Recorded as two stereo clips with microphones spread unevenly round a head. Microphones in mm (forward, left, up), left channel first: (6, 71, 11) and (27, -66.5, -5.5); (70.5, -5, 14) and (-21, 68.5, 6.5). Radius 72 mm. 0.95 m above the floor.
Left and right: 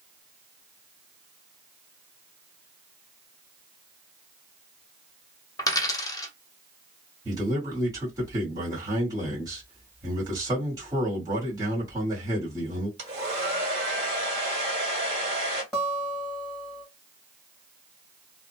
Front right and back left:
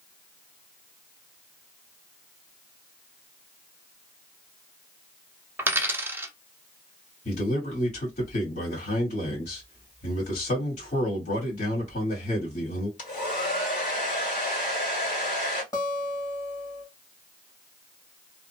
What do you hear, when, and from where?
5.6 s a dropped coin: 75° left, 0.5 m
7.2 s a man speaking: 20° right, 1.8 m
13.0 s a hair dryer: 35° right, 1.7 m
15.7 s a guitar: 15° left, 1.4 m